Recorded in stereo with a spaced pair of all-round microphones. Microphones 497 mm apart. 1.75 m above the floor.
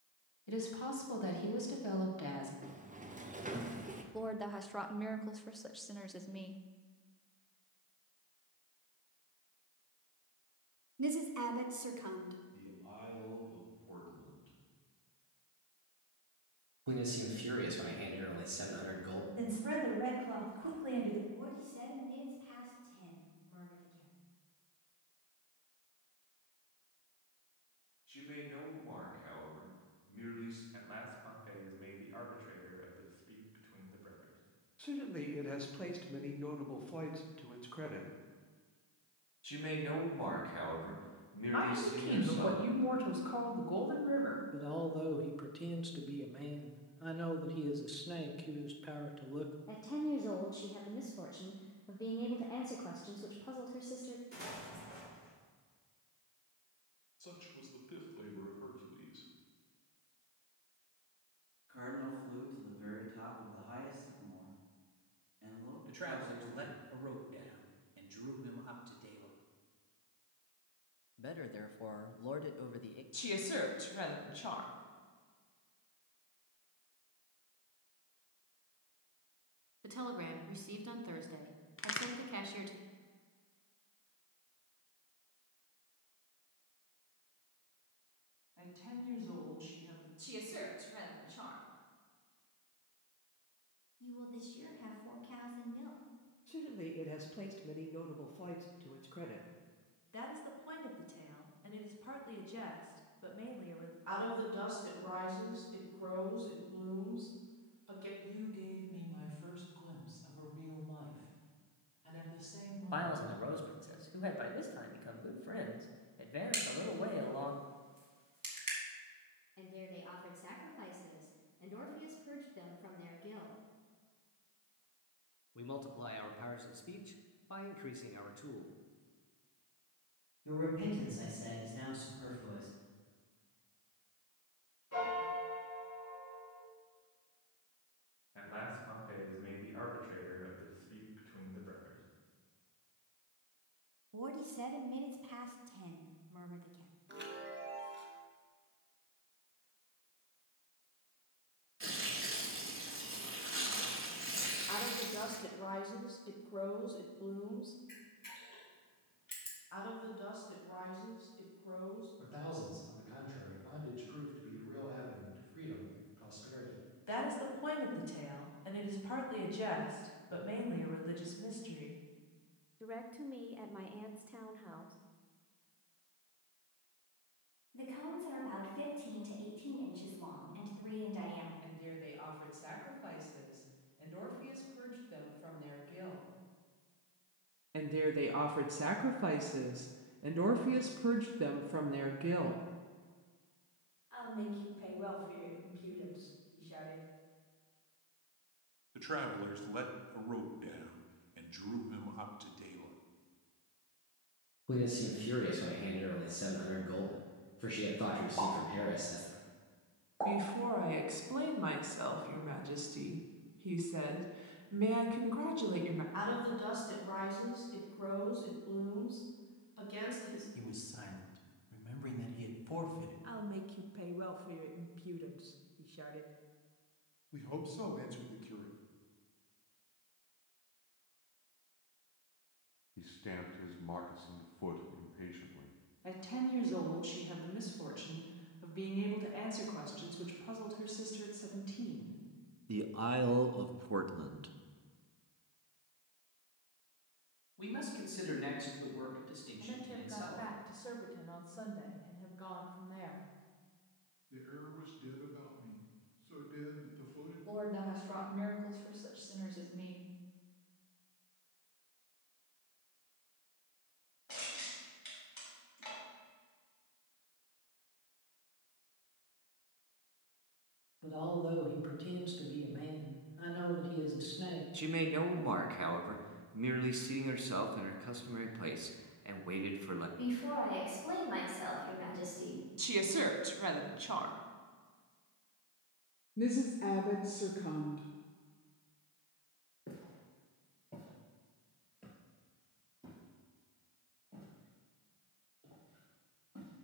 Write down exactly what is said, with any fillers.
It is possible that he was developed as Lord, thou hast wrought miracles for such sinners as me. Missus Abbott succumbed. The Isle of Portland. Queen is seemed furious when I handed her only seven hundred gold. Then spread the red cloth quickly under the... Forty-seven minutes past ten, murmured again. She made no remark, however, merely... At last Pompey is made the arbitrator of the dispute between the brothers. Certainly it has placed many notable flights to its credit. She made no remark, however, merely... I am the king of what you mortals call the Golden River. But although he pretends to be a man, I know that he is a snake who has power to look. At ten years old, she had the misfortune of being able to answer questions which puzzled her sister. Such was the fifth labor of Hercules. Cardinal flew to the very top of the highest sycamore and looked. The travelers let a rope down and drew him up to Delos. Better, therefore, lord it over the... To assert rather than charm. The telegram, received on Thursday, had sent the cashier to... At ten years old, she had... She asserts rather than charm. You will this year have four cows and milk. Certainly it has placed many notable flights to its credit. That is the point of the tale, and it is partly a jest, but mainly a... Out of the dust it rises, it grows, it blooms. Again, you gave me my first glimpse of a real life. And at the same moment... Miles and the Rose Princess, who had by this time become good friends, advanced a little way along... And there they offered sacrifices, and Orpheus purged them from their guilt. We multiply our powers of speech by increasing our tool. Your repentance, I said, is now superfluous. At last Pompey is made the arbitrator of the dispute between the brothers. Forty-seven minutes past ten, murmured the king. Out of the dust it rises, it grows, it blooms. Out of the dust it rises, it grows. For thousands, on the contrary, bondage proved to be the real avenue to freedom and prosperity. That is the point of the tale, and it is partly a jest, but mainly a religious mystery. Direct to me at my aunt's townhouse. The cones are about fifteen to eighteen inches long and three in diameter. And there they offered sacrifices, and Orpheus purged them from their guilt. And there they offered sacrifices, and Orpheus purged them from their guilt. I'll make you pay well for your impudence, he shouted. The travelers let a rope down and drew him up to Delos. Queen seemed furious when I handed her only seven hundred gold, for she had thought to receive from Paris. Before I explain myself, your majesty, he said, may I congratulate your majesty? Out of the dust it rises, it grows, it blooms. Against his... He was silent, remembering that he had forfeited. I'll make you pay well for your impudence, he shouted. We hope so, answered the curate. He stamped his moccasined foot impatiently. At ten years old, she had the misfortune of being able to answer questions which puzzled her sister at seventeen. The Isle of Portland. We must consider next the work of distinction in itself. Got back to Surbiton on Sunday and have gone from there. The error was dead about me, so dead that the foot... Lord, thou hast wrought miracles for such sinners as me. But although he pretends to be a man, I know that he is a snake. She made no remark, however, merely seating herself in her customary place and waited for lunch. Before I explain myself, your majesty. She asserts rather than charm. Missus Abbott succumbed.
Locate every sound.
0.5 s a woman speaking: 65° left (ahead or behind), 1.3 m
2.6 s a sliding door: 15° right (ahead or behind), 0.6 m
4.1 s a woman speaking: centre (ahead or behind), 0.7 m
11.0 s a woman speaking: 35° right (ahead or behind), 0.9 m
12.5 s a man speaking: 60° left (ahead or behind), 4 m
16.9 s a man speaking: 65° right (ahead or behind), 1.3 m
19.4 s a woman speaking: 55° right (ahead or behind), 1.5 m
21.3 s a woman speaking: 35° right (ahead or behind), 3 m
28.1 s a man speaking: 65° left (ahead or behind), 3.5 m
30.7 s a man speaking: 40° right (ahead or behind), 2.5 m
34.8 s a man speaking: centre (ahead or behind), 1.4 m
39.4 s a man speaking: 55° left (ahead or behind), 1.9 m
41.5 s a woman speaking: 70° left (ahead or behind), 1.7 m
44.5 s a man speaking: centre (ahead or behind), 1.0 m
49.7 s a woman speaking: 5° left (ahead or behind), 0.8 m
54.3 s an explosion: 20° right (ahead or behind), 3.5 m
57.2 s a man speaking: 60° left (ahead or behind), 1.7 m
61.7 s a man speaking: 25° right (ahead or behind), 3.5 m
65.9 s a man speaking: 60° right (ahead or behind), 1.0 m
71.2 s a man speaking: 65° left (ahead or behind), 0.6 m
73.1 s a woman speaking: 60° left (ahead or behind), 0.8 m
79.8 s a woman speaking: 35° right (ahead or behind), 0.9 m
81.8 s a crack: 25° left (ahead or behind), 0.5 m
88.6 s a woman speaking: 50° right (ahead or behind), 3.5 m
90.2 s a woman speaking: 40° right (ahead or behind), 2.5 m
94.0 s a woman speaking: 35° left (ahead or behind), 2 m
96.5 s a man speaking: 15° left (ahead or behind), 0.8 m
100.1 s a woman speaking: 35° left (ahead or behind), 1.3 m
104.1 s a woman speaking: 50° right (ahead or behind), 2 m
108.2 s a woman speaking: 15° left (ahead or behind), 3.5 m
112.9 s a man speaking: 55° left (ahead or behind), 1.2 m
116.5 s a crack: 40° right (ahead or behind), 1.8 m
119.6 s a woman speaking: 40° left (ahead or behind), 1.6 m
125.5 s a man speaking: 35° left (ahead or behind), 0.9 m
130.4 s a man speaking: 55° left (ahead or behind), 3 m
134.9 s a piano: 35° left (ahead or behind), 3.5 m
138.3 s a man speaking: 60° left (ahead or behind), 1.8 m
144.1 s a woman speaking: 45° right (ahead or behind), 0.8 m
147.1 s a chime: 20° right (ahead or behind), 1.0 m
151.8 s tearing paper: 25° right (ahead or behind), 1.1 m
154.7 s a woman speaking: 10° left (ahead or behind), 1.4 m
157.9 s a camera shutter: 40° left (ahead or behind), 1.8 m
159.7 s a woman speaking: 70° left (ahead or behind), 1.5 m
162.2 s a man speaking: 80° left, 3 m
167.1 s a woman speaking: 60° left (ahead or behind), 1.3 m
172.8 s a woman speaking: 5° right (ahead or behind), 0.9 m
177.7 s a woman speaking: 55° left (ahead or behind), 3.5 m
181.6 s a woman speaking: 65° left (ahead or behind), 2.5 m
187.7 s a woman speaking: 30° right (ahead or behind), 0.6 m
194.1 s a woman speaking: 35° left (ahead or behind), 4 m
198.9 s a man speaking: 60° right (ahead or behind), 1.0 m
204.7 s a man speaking: 30° left (ahead or behind), 1.0 m
208.4 s a pop: 5° left (ahead or behind), 4 m
210.2 s a woman speaking: 35° right (ahead or behind), 1.2 m
216.1 s a woman speaking: 40° left (ahead or behind), 1.7 m
220.6 s a man speaking: 65° left (ahead or behind), 1.2 m
223.2 s a woman speaking: 30° right (ahead or behind), 0.8 m
227.3 s a man speaking: 60° left (ahead or behind), 1.2 m
233.0 s a man speaking: 55° left (ahead or behind), 0.6 m
236.0 s a woman speaking: 60° left (ahead or behind), 2.5 m
242.7 s a man speaking: 35° right (ahead or behind), 0.6 m
247.6 s a man speaking: 50° left (ahead or behind), 2.5 m
249.6 s a woman speaking: 10° left (ahead or behind), 1.8 m
254.3 s a man speaking: 30° right (ahead or behind), 3 m
257.4 s a woman speaking: 5° right (ahead or behind), 4 m
264.3 s crushing: 65° left (ahead or behind), 3 m
271.0 s a man speaking: 55° left (ahead or behind), 2 m
274.7 s a man speaking: 35° right (ahead or behind), 0.9 m
280.2 s a woman speaking: 60° left (ahead or behind), 3.5 m
282.8 s a woman speaking: 40° right (ahead or behind), 0.9 m
286.4 s a woman speaking: 20° left (ahead or behind), 0.7 m
289.9 s footsteps: 30° left (ahead or behind), 2 m; by 296.8 s 30° right (ahead or behind), 4 m